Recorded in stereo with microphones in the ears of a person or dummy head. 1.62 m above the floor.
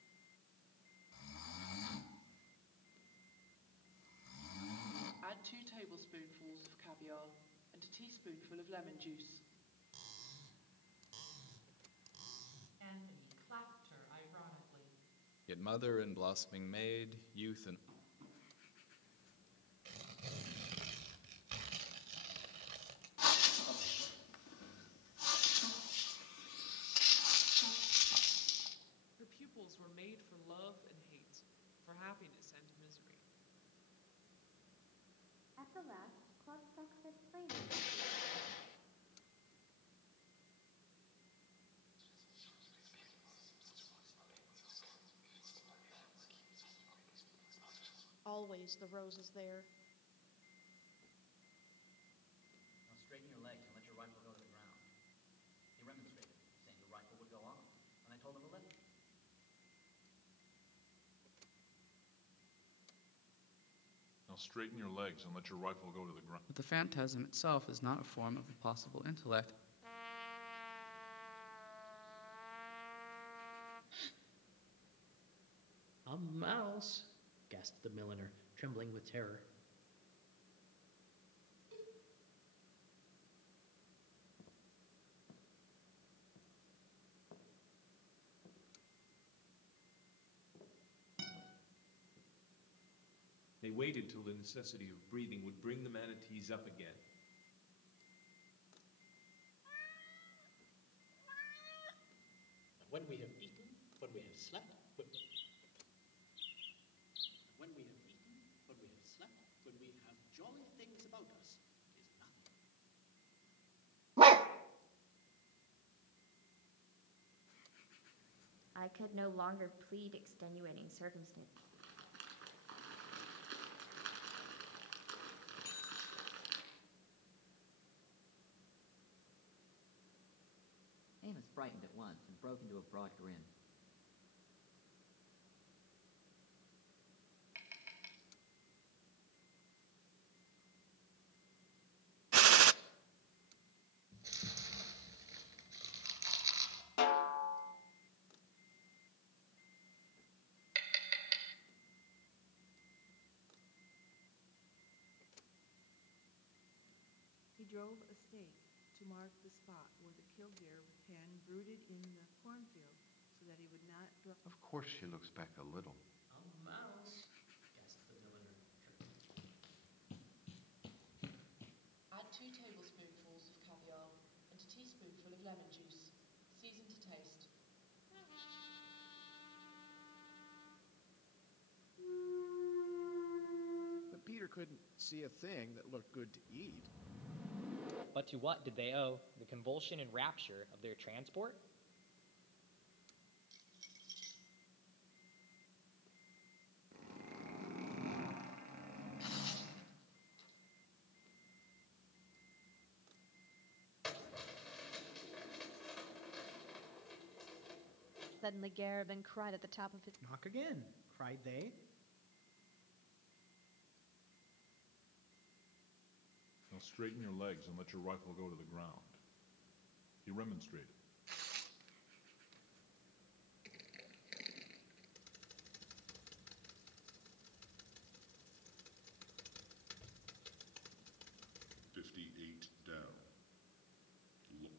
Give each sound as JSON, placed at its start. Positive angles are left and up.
{"t": 1.1, "sound": "snoring", "side_deg": 70, "distance_m": 3.5}
{"t": 5.2, "sound": "a woman speaking", "side_deg": -10, "distance_m": 4.0}
{"t": 9.9, "sound": "cutlery clinking", "side_deg": -70, "distance_m": 3.5}
{"t": 12.8, "sound": "a woman speaking", "side_deg": -75, "distance_m": 7.5}
{"t": 15.5, "sound": "a man speaking", "side_deg": 85, "distance_m": 1.2}
{"t": 17.9, "sound": "tapping", "side_deg": -35, "distance_m": 8.0}
{"t": 19.9, "sound": "tearing paper", "side_deg": -30, "distance_m": 1.6}
{"t": 23.2, "sound": "breathing", "side_deg": 85, "distance_m": 3.5}
{"t": 29.2, "sound": "a woman speaking", "side_deg": 90, "distance_m": 2.5}
{"t": 35.6, "sound": "a woman speaking", "side_deg": -20, "distance_m": 4.5}
{"t": 37.5, "sound": "an explosion", "side_deg": 50, "distance_m": 3.5}
{"t": 42.0, "sound": "whispering", "side_deg": -5, "distance_m": 5.5}
{"t": 48.2, "sound": "a woman speaking", "side_deg": 30, "distance_m": 1.8}
{"t": 52.9, "sound": "a man speaking", "side_deg": 5, "distance_m": 7.5}
{"t": 58.7, "sound": "a finger snap", "side_deg": -35, "distance_m": 2.5}
{"t": 64.3, "sound": "a man speaking", "side_deg": -5, "distance_m": 1.9}
{"t": 66.5, "sound": "a man speaking", "side_deg": 80, "distance_m": 1.1}
{"t": 69.8, "sound": "a trumpet", "side_deg": 5, "distance_m": 2.0}
{"t": 73.9, "sound": "a gasp", "side_deg": -30, "distance_m": 1.3}
{"t": 76.1, "sound": "a man speaking", "side_deg": -45, "distance_m": 1.2}
{"t": 81.7, "sound": "a cowbell", "side_deg": -80, "distance_m": 8.5}
{"t": 84.4, "sound": "footsteps", "side_deg": 65, "distance_m": 4.0}
{"t": 91.2, "sound": "a guitar", "side_deg": -65, "distance_m": 6.0}
{"t": 93.6, "sound": "a man speaking", "side_deg": 85, "distance_m": 2.0}
{"t": 99.7, "sound": "a cat meowing", "side_deg": 25, "distance_m": 1.7}
{"t": 102.8, "sound": "a man speaking", "side_deg": 45, "distance_m": 4.5}
{"t": 105.1, "sound": "a bird", "side_deg": 65, "distance_m": 2.5}
{"t": 107.5, "sound": "a man speaking", "side_deg": 70, "distance_m": 5.0}
{"t": 114.2, "sound": "a dog barking", "side_deg": -30, "distance_m": 1.4}
{"t": 118.8, "sound": "a woman speaking", "side_deg": -75, "distance_m": 1.8}
{"t": 121.6, "sound": "a rattle", "side_deg": -70, "distance_m": 5.0}
{"t": 125.6, "sound": "a bell", "side_deg": 20, "distance_m": 4.0}
{"t": 131.2, "sound": "a man speaking", "side_deg": 55, "distance_m": 1.6}
{"t": 137.6, "sound": "tapping", "side_deg": -20, "distance_m": 3.0}
{"t": 142.3, "sound": "a gunshot", "side_deg": -85, "distance_m": 0.6}
{"t": 144.1, "sound": "chewing", "side_deg": -15, "distance_m": 5.5}
{"t": 147.0, "sound": "a snare drum", "side_deg": 55, "distance_m": 2.5}
{"t": 150.8, "sound": "tapping", "side_deg": -50, "distance_m": 2.5}
{"t": 157.6, "sound": "a woman speaking", "side_deg": 40, "distance_m": 1.8}
{"t": 164.4, "sound": "a man speaking", "side_deg": 5, "distance_m": 1.6}
{"t": 166.3, "sound": "a man speaking", "side_deg": -65, "distance_m": 9.5}
{"t": 169.0, "sound": "running footsteps", "side_deg": 55, "distance_m": 3.5}
{"t": 172.1, "sound": "a woman speaking", "side_deg": -25, "distance_m": 7.0}
{"t": 178.1, "sound": "a trumpet", "side_deg": 30, "distance_m": 5.5}
{"t": 182.0, "sound": "a clunk", "side_deg": 65, "distance_m": 3.5}
{"t": 184.1, "sound": "a man speaking", "side_deg": 20, "distance_m": 0.7}
{"t": 186.4, "sound": "a whoosh", "side_deg": -10, "distance_m": 2.5}
{"t": 188.2, "sound": "a man speaking", "side_deg": -40, "distance_m": 1.0}
{"t": 193.5, "sound": "keys jangling", "side_deg": -20, "distance_m": 5.0}
{"t": 196.9, "sound": "a zipper", "side_deg": -50, "distance_m": 8.0}
{"t": 199.2, "sound": "tearing paper", "side_deg": 25, "distance_m": 10.0}
{"t": 204.0, "sound": "keys jangling", "side_deg": -5, "distance_m": 5.5}
{"t": 208.4, "sound": "a woman speaking", "side_deg": -20, "distance_m": 0.6}
{"t": 210.2, "sound": "a man speaking", "side_deg": -60, "distance_m": 1.0}
{"t": 216.7, "sound": "a man speaking", "side_deg": 40, "distance_m": 1.1}
{"t": 221.3, "sound": "tearing paper", "side_deg": -55, "distance_m": 1.2}
{"t": 223.7, "sound": "crushing", "side_deg": -5, "distance_m": 9.0}
{"t": 225.2, "sound": "typing on a keyboard", "side_deg": 10, "distance_m": 6.5}
{"t": 231.9, "sound": "a man speaking", "side_deg": -80, "distance_m": 3.0}